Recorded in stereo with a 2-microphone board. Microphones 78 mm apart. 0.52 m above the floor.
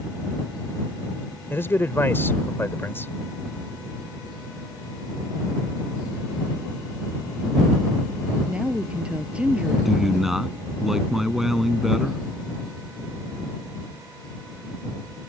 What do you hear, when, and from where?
1.5 s a man speaking: 30° left (ahead or behind)
8.5 s a woman speaking: 15° right (ahead or behind)
9.8 s a man speaking: 5° right (ahead or behind)